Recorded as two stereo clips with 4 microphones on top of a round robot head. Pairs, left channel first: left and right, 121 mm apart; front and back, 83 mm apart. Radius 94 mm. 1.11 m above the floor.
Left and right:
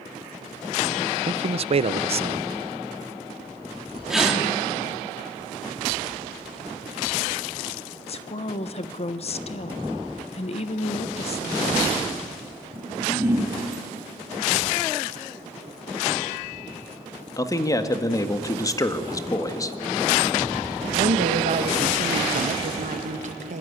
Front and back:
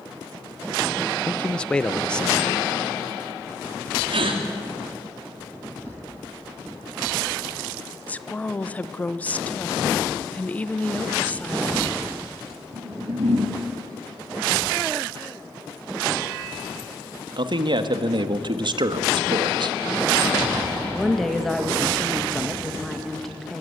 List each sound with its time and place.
1.3 s a man speaking: 80° right, 0.7 m
4.1 s a gasp: 175° right, 3 m
8.1 s a woman speaking: 70° left, 1.1 m
12.7 s a whoosh: 160° right, 2.5 m
17.4 s a man speaking: 150° left, 1.6 m
20.9 s a woman speaking: 90° right, 1.7 m